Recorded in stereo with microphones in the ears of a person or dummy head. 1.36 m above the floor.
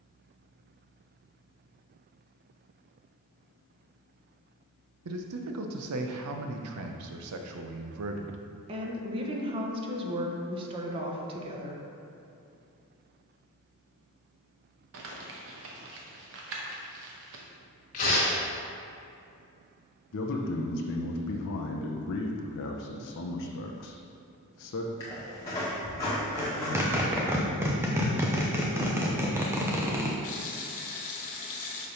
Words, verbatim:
It is difficult to say how many tramps were sexually inverted. And leaving Hans to his work, we started off together. The other dudes being left behind in grief, perhaps, in some respects. Said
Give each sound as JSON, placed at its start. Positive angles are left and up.
{"t": 5.0, "sound": "a man speaking", "side_deg": -85, "distance_m": 0.7}
{"t": 8.7, "sound": "a woman speaking", "side_deg": -30, "distance_m": 1.0}
{"t": 14.9, "sound": "crumpling", "side_deg": -65, "distance_m": 0.9}
{"t": 17.9, "sound": "tearing paper", "side_deg": 40, "distance_m": 2.0}
{"t": 20.1, "sound": "a man speaking", "side_deg": 65, "distance_m": 0.8}
{"t": 25.0, "sound": "a squeak", "side_deg": 20, "distance_m": 1.5}
{"t": 26.4, "sound": "a zipper", "side_deg": -5, "distance_m": 0.7}
{"t": 30.2, "sound": "a running tap", "side_deg": 40, "distance_m": 0.8}